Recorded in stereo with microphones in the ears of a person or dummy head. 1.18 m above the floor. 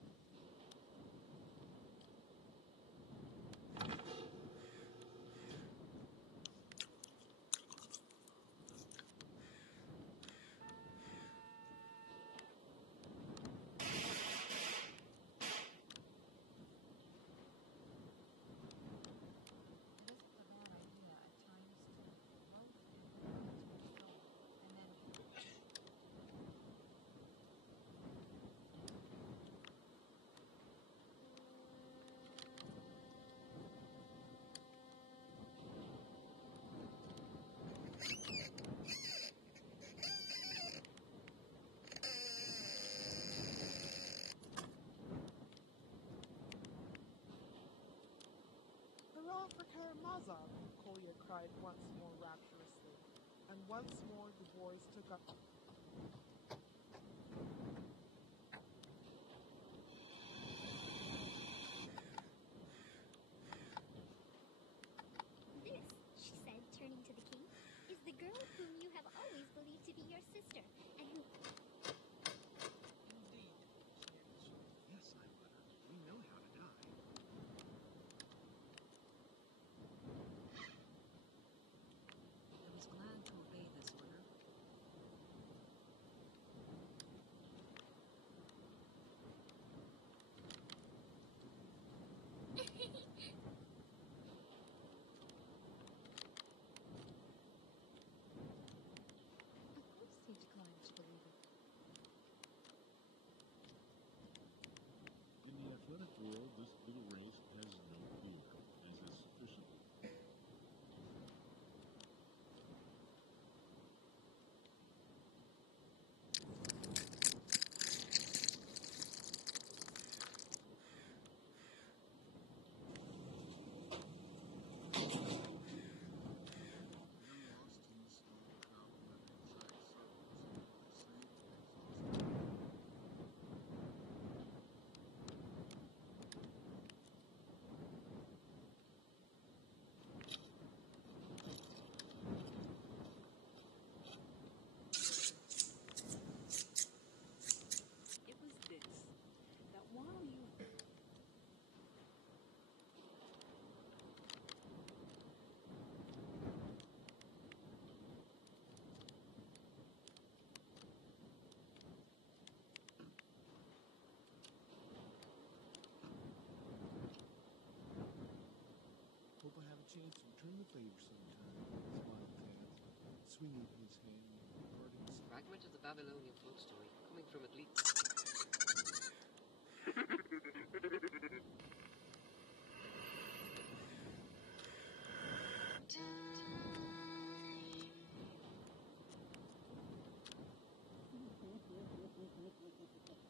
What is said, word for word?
For Karamazov, Kolya cried once more rapturously, and once more the boys took up This, she said, turning to the king, is the girl whom you have always believed to be your sister, and who... Indeed, she answered. Yes, my brother, we know how to die. Glad to obey this order. Of course he declined to believe it. In the athletic world, this little race has no fear, as is sufficient. Hope I have a chance to return the favor sometime, smiled Tad, swinging his hand and parting his... Fragment of the Babylonian folk story, coming from at least...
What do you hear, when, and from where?
3.8 s a drill: 35° right (ahead or behind)
6.5 s chewing: 75° left (ahead or behind)
10.6 s a trumpet: 55° right (ahead or behind)
13.8 s a gunshot: 40° right (ahead or behind)
20.0 s a woman speaking: 80° right
25.2 s a sneeze: 45° left (ahead or behind)
31.1 s a flute: 40° left (ahead or behind)
37.7 s a squeak: 15° right (ahead or behind)
44.4 s a splash: 75° right (ahead or behind)
49.1 s a woman speaking: 20° left (ahead or behind)
55.3 s running footsteps: 25° left (ahead or behind); by 59.8 s 20° right (ahead or behind)
59.9 s a hair dryer: 35° right (ahead or behind)
62.0 s an alarm clock: 20° left (ahead or behind)
65.5 s a woman speaking: 40° left (ahead or behind)
71.3 s a rattle: 65° left (ahead or behind)
73.0 s a woman speaking: 65° right (ahead or behind)
74.8 s a man speaking: 55° right (ahead or behind)
80.5 s a zipper: 70° right (ahead or behind)
82.6 s a woman speaking: 80° right
92.6 s a giggle: 55° right (ahead or behind)
99.8 s a woman speaking: 55° left (ahead or behind)
105.4 s a man speaking: 35° right (ahead or behind)
110.0 s a snare drum: 55° right (ahead or behind)
116.3 s crushing: 70° left (ahead or behind)
122.9 s a buzzer: 30° right (ahead or behind)
127.2 s a man speaking: 80° right
140.3 s a zipper: 35° right (ahead or behind)
144.9 s scissors: 50° right (ahead or behind)
148.3 s a woman speaking: 40° left (ahead or behind)
150.6 s a snare drum: 45° right (ahead or behind)
163.0 s a cupboard door: 80° right
169.4 s a man speaking: 70° right (ahead or behind)
175.3 s a man speaking: centre (ahead or behind)
177.8 s laughter: 35° left (ahead or behind)
181.6 s breathing: 50° right (ahead or behind)
185.9 s singing: 15° left (ahead or behind)
191.1 s laughter: 10° right (ahead or behind)